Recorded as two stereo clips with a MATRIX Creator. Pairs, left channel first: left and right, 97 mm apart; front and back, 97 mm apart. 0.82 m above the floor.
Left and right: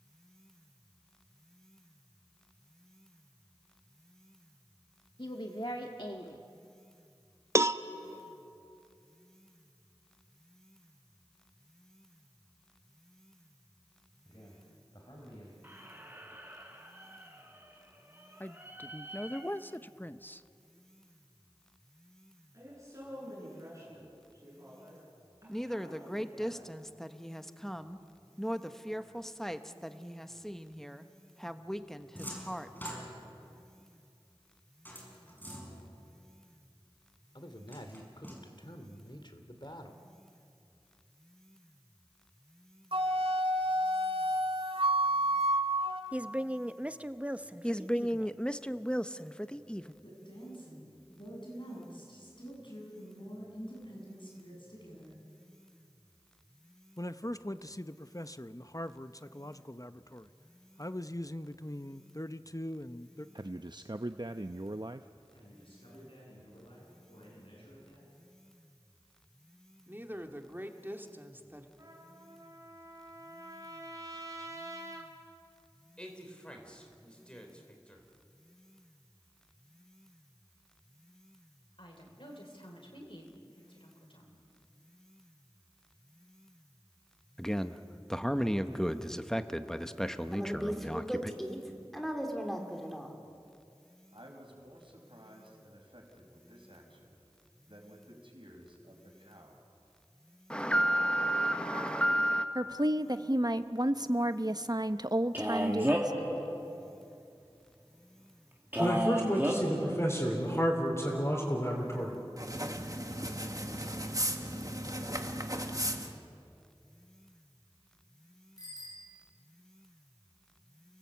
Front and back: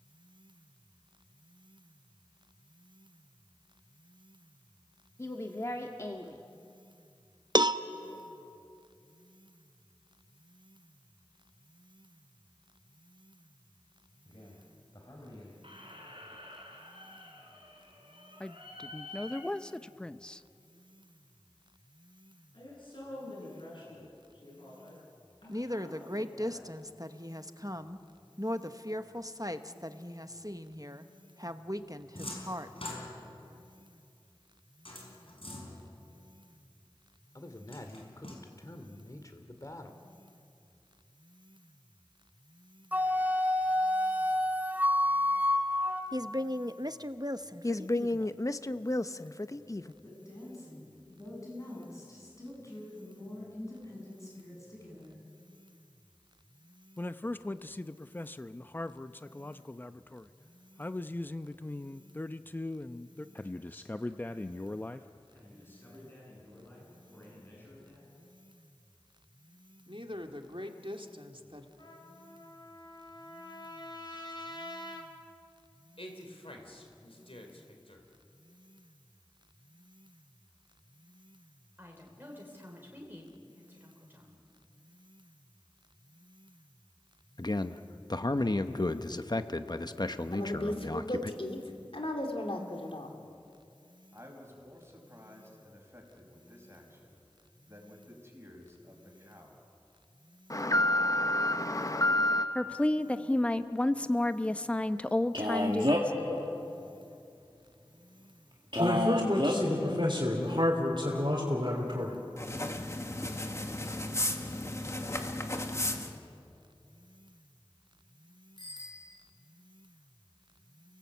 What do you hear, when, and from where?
5.2 s a woman speaking: 55° left, 1.4 m
7.5 s a cowbell: 145° right, 0.6 m
14.2 s a man speaking: 45° left, 4 m
15.6 s a squeak: 160° right, 4.5 m
18.4 s a woman speaking: 65° left, 0.5 m
22.5 s a woman speaking: 35° right, 10 m
25.5 s a woman speaking: 175° left, 1.0 m
32.1 s a cupboard door: 20° left, 5.5 m
37.4 s a man speaking: 55° left, 2 m
42.9 s a flute: 110° right, 1.6 m
46.1 s a woman speaking: 160° right, 0.7 m
47.6 s a woman speaking: 15° left, 0.7 m
50.0 s a woman speaking: 55° left, 8.5 m
57.0 s a man speaking: 60° left, 0.6 m
63.4 s a man speaking: 65° right, 0.5 m
65.3 s a man speaking: 65° left, 9.5 m
69.9 s a woman speaking: 160° right, 1.9 m
71.8 s a trumpet: 40° right, 3.5 m
76.0 s a man speaking: 10° left, 3.5 m
81.8 s a woman speaking: 110° left, 3 m
87.4 s a man speaking: 5° left, 0.8 m
90.3 s a woman speaking: straight ahead, 3 m
94.1 s a man speaking: 120° right, 5 m
100.5 s an alarm: 15° left, 0.9 m
102.5 s a woman speaking: 75° right, 0.8 m
105.3 s a man speaking: 160° right, 1.9 m
108.8 s a man speaking: 150° left, 3.5 m
112.4 s writing: 50° right, 1.5 m
118.6 s a bicycle bell: 40° left, 8.5 m